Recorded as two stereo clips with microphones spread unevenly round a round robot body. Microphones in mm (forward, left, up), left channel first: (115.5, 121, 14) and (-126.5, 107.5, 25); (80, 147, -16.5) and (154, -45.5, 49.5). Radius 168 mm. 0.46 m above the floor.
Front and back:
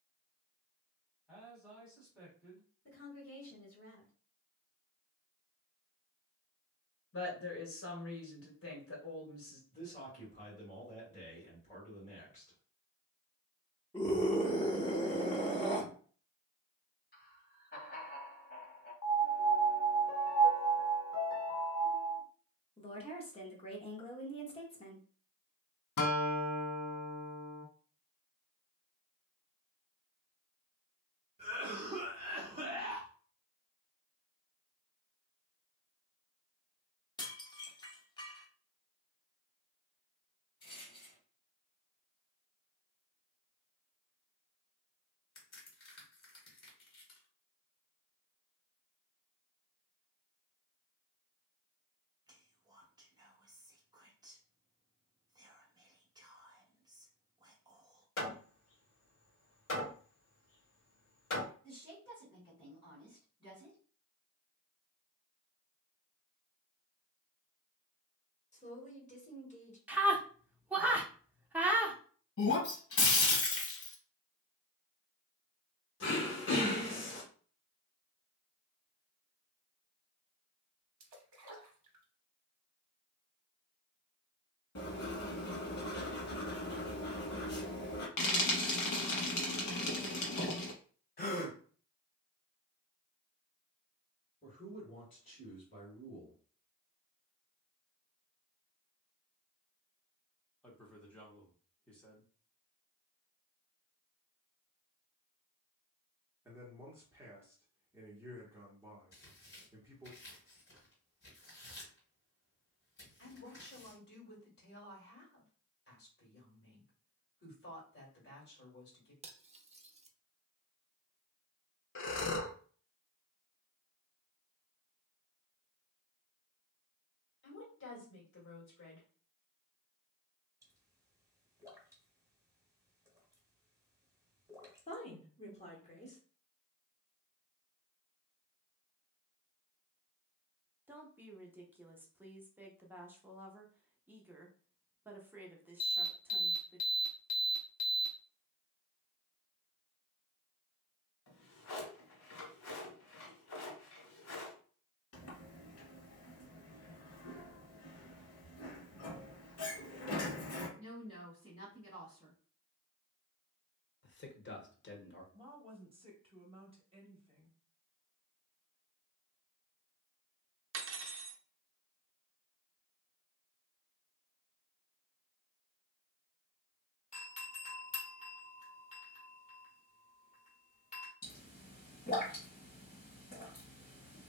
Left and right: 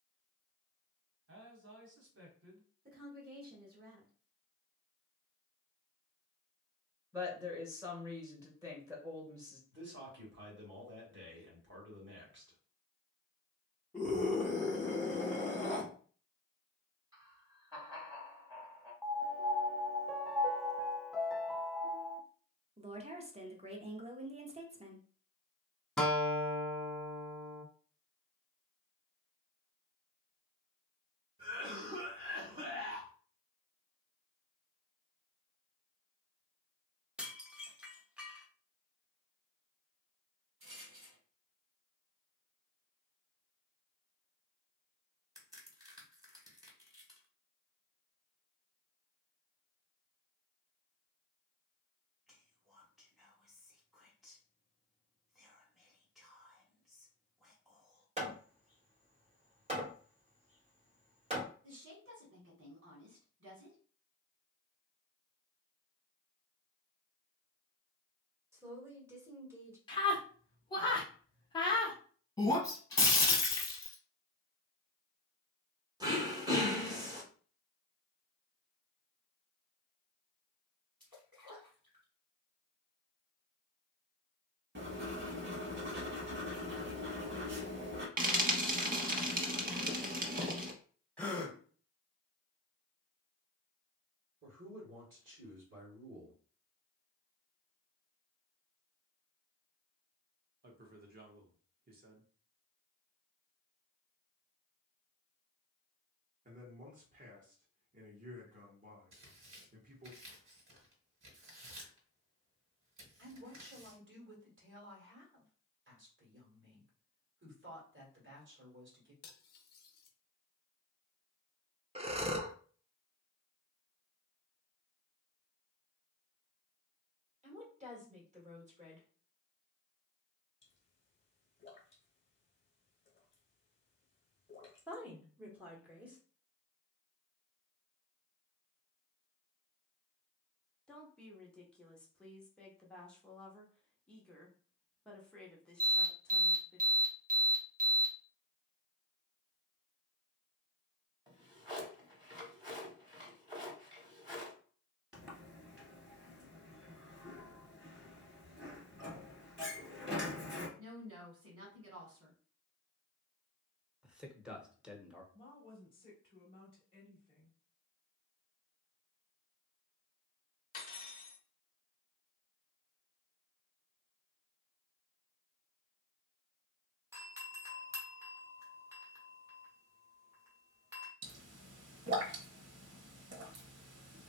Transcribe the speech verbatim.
As I suspected. The congregation is wrapped. But there is some reason to think that old Missus This occupied them all that day and part of the next. Lord Harriston, the great Anglo-Indian statesman. The shape doesn't make a thing honest, does it? Slowly disengage. Ah! Wah! Ah! Whoops! Or who would want to choose by rule? I prefer the jungle, he said. And then months passed, and a year had gone by, and people... And what shall I do with the tail I have? Asked the young mink, who thought that the bachelor was to get... And what does make the roads red? Fine, replied Grace. Don't be ridiculous, please, begged the bashful lover, eager, but afraid of this sharp-tongued bit. No, no, say nothing at all, sir. A thick dust deadened our... Ma wasn't sick to amount to anything.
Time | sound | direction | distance
1.3 | a man speaking | 90° right | 1.1 m
2.9 | a woman speaking | 15° right | 1.6 m
7.1 | a woman speaking | 15° left | 1.9 m
9.7 | a man speaking | 45° right | 1.6 m
13.9 | a scream | 70° left | 1.0 m
17.1 | laughter | 20° left | 1.8 m
19.0 | a piano | 20° left | 0.5 m
22.8 | a woman speaking | 5° right | 0.8 m
26.0 | a guitar | 15° left | 0.7 m
31.4 | a cough | 145° right | 0.7 m
37.2 | dishes clattering | 50° left | 0.6 m
40.6 | a rattle | 45° right | 1.6 m
45.4 | a crack | 15° left | 1.7 m
52.3 | whispering | 135° left | 0.9 m
58.2 | hammering | straight ahead | 1.5 m
61.6 | a woman speaking | 60° right | 1.7 m
68.5 | a woman speaking | 30° left | 1.5 m
69.9 | a scream | 100° left | 0.8 m
72.4 | breaking glass | 35° left | 1.1 m
76.0 | throat clearing | 15° left | 1.2 m
81.0 | a splash | 140° right | 0.6 m
84.8 | writing | 40° right | 1.0 m
88.2 | frying | 25° right | 0.9 m
91.2 | a gasp | 40° left | 1.2 m
94.4 | a man speaking | 55° right | 1.7 m
100.6 | a man speaking | 70° right | 0.7 m
106.5 | a man speaking | 105° right | 0.8 m
109.1 | tearing paper | 45° right | 1.5 m
113.2 | a woman speaking | 40° right | 1.5 m
119.2 | cutlery clinking | 115° left | 0.6 m
122.0 | breathing | 5° left | 0.6 m
127.4 | a woman speaking | 5° right | 1.7 m
130.6 | a pop | 105° left | 1.3 m
134.9 | a woman speaking | 35° left | 1.1 m
140.9 | a woman speaking | 105° left | 0.7 m
145.8 | an alarm | 15° right | 1.1 m
151.3 | a drawer | 5° left | 1.4 m
155.1 | a sliding door | 15° left | 1.4 m
160.8 | a woman speaking | 60° right | 1.4 m
164.0 | a man speaking | 30° left | 1.1 m
165.3 | a woman speaking | 125° left | 1.1 m
170.7 | cutlery clinking | 150° left | 0.6 m
177.1 | a doorbell | 25° left | 1.4 m
181.2 | a pop | 60° right | 1.0 m